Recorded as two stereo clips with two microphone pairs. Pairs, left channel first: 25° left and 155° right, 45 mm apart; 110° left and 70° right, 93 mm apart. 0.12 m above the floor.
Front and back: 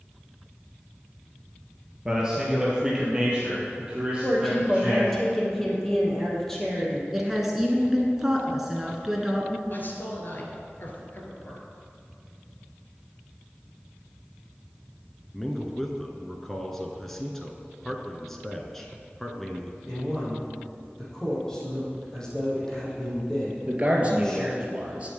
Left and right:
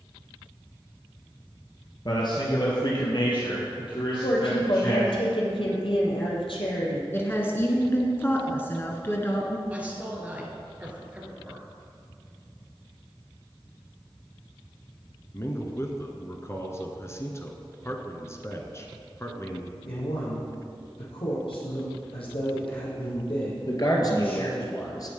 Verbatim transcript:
But a singular freak of nature, a curious Poor event of people had chance. taken him in out of charity. It has even been thoughtless enough to adopt. My small knight, her, her, her. Mingled with them were calls of Jacinto, partly in Spanish, partly in... In one, the corpse looked as though it had been dead. The guard's knew where he was.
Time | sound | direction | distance
2.0 | a man speaking | 130° left | 2.5 m
4.2 | a woman speaking | 105° left | 3 m
7.1 | a woman speaking | 125° left | 1.1 m
9.7 | a man speaking | straight ahead | 2 m
15.3 | a man speaking | 100° left | 1.3 m
19.8 | a man speaking | 100° left | 4 m
23.7 | a man speaking | 145° left | 1.8 m